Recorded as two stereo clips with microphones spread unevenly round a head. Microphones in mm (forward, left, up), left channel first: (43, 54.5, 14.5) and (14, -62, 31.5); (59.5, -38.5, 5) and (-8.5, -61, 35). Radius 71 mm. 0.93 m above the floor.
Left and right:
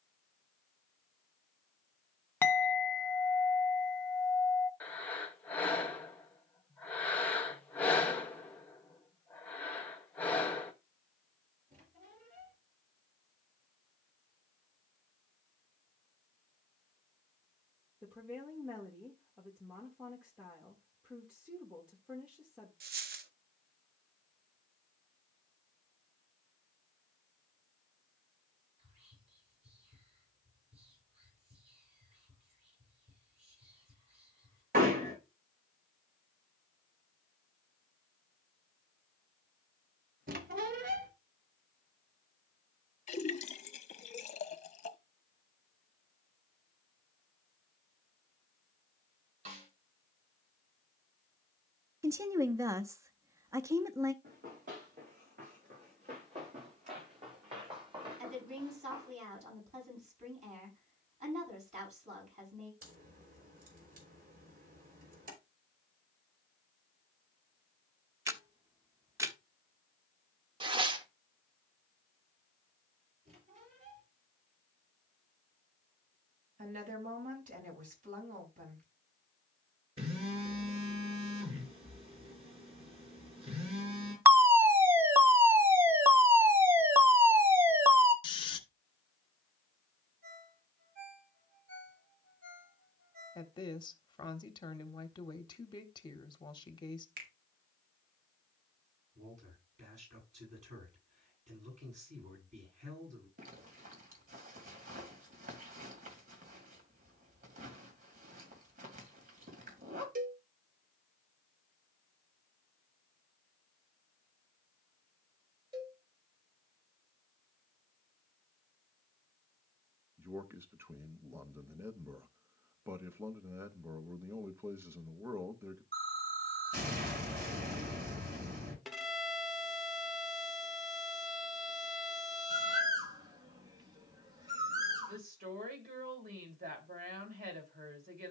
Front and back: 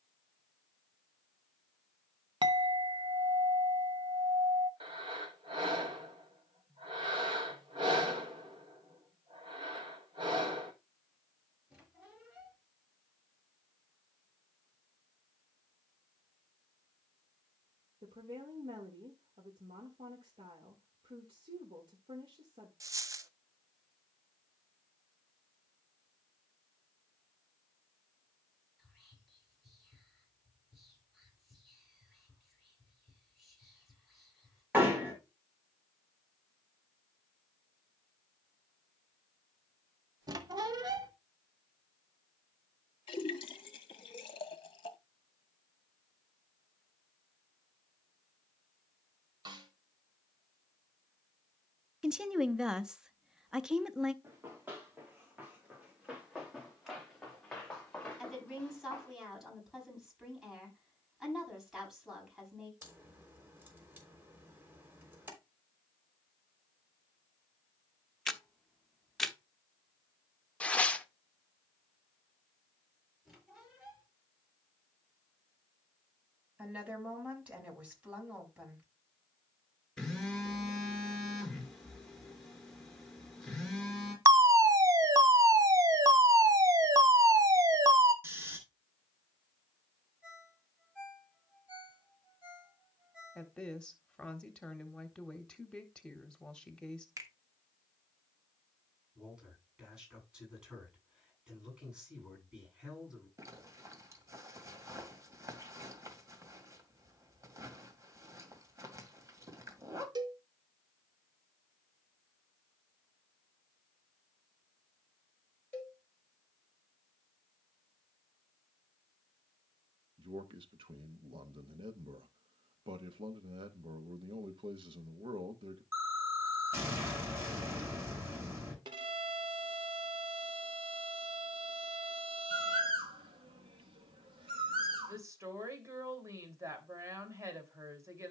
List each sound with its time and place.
2.4 s a clink: 145° left, 0.5 m
4.8 s breathing: 150° left, 0.9 m
11.7 s a squeak: 90° right, 4.5 m
18.0 s a woman speaking: 170° left, 1.5 m
22.8 s a dropped coin: 125° right, 0.7 m
28.8 s whispering: 70° right, 6.5 m
34.7 s hammering: 95° right, 4.5 m
40.3 s a squeak: 130° right, 1.1 m
43.1 s a splash: 45° left, 0.8 m
49.5 s a snare drum: 140° right, 2 m
52.0 s a woman speaking: 50° right, 0.7 m
54.2 s running footsteps: 105° right, 5 m; by 59.1 s 45° right, 4.5 m
58.2 s a woman speaking: 75° right, 7 m
62.8 s a crack: 95° right, 3 m
68.3 s a camera shutter: 40° right, 1.0 m
70.6 s tearing paper: 65° right, 0.8 m
73.2 s a squeak: 75° right, 5.5 m
76.6 s a woman speaking: 85° right, 5 m
80.0 s a phone buzzing: 65° right, 4 m
84.2 s a fire alarm: 170° right, 1.2 m
88.2 s snoring: 125° left, 0.8 m
90.2 s a ringtone: 85° right, 7.5 m
93.3 s a woman speaking: 65° left, 1.0 m
97.2 s a finger snap: 120° right, 1.5 m
99.2 s a man speaking: 80° right, 8 m
103.4 s a zipper: 110° right, 2 m
110.2 s a cowbell: 130° right, 0.9 m
115.7 s a cowbell: 55° right, 2.5 m
120.2 s a man speaking: straight behind, 0.8 m
125.9 s an explosion: 105° right, 5.5 m
128.8 s a violin: 160° left, 0.7 m
132.5 s a bird: 170° right, 1.1 m
135.1 s a woman speaking: 110° right, 2.5 m